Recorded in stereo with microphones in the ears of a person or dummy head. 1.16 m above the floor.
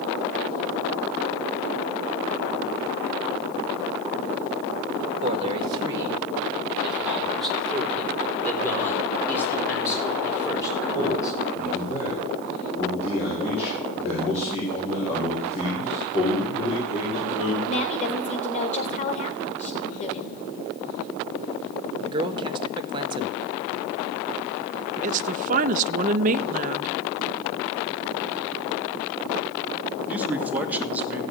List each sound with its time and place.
5.2 s a man speaking: 30° right (ahead or behind), 2.0 m; by 11.4 s 20° left (ahead or behind), 5.5 m
10.9 s a man speaking: 35° left (ahead or behind), 5 m
17.7 s a woman speaking: 40° left (ahead or behind), 1.3 m
22.0 s a man speaking: 25° right (ahead or behind), 0.8 m
25.0 s a woman speaking: 35° right (ahead or behind), 0.5 m
30.1 s a man speaking: 10° right (ahead or behind), 2 m